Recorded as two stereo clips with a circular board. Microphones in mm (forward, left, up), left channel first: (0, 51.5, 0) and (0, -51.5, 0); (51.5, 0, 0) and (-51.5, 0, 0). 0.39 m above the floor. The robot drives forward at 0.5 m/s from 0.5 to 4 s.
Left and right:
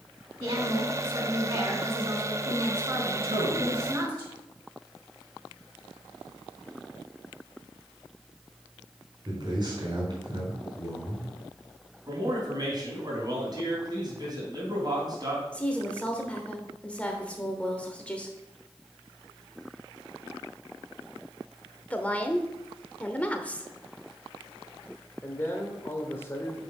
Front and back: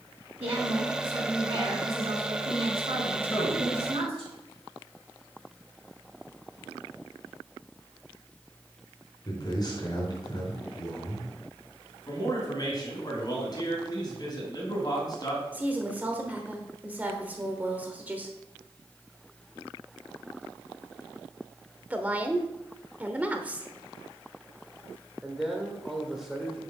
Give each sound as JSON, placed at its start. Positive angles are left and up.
{"t": 0.4, "sound": "a woman speaking", "azimuth_deg": -110, "distance_m": 3.0}
{"t": 3.2, "sound": "a man speaking", "azimuth_deg": -70, "distance_m": 3.5}
{"t": 9.2, "sound": "a man speaking", "azimuth_deg": -45, "distance_m": 4.5}
{"t": 12.1, "sound": "a man speaking", "azimuth_deg": -45, "distance_m": 4.0}
{"t": 15.5, "sound": "a woman speaking", "azimuth_deg": 145, "distance_m": 1.2}
{"t": 21.9, "sound": "a woman speaking", "azimuth_deg": 135, "distance_m": 0.9}
{"t": 25.2, "sound": "a man speaking", "azimuth_deg": 100, "distance_m": 1.2}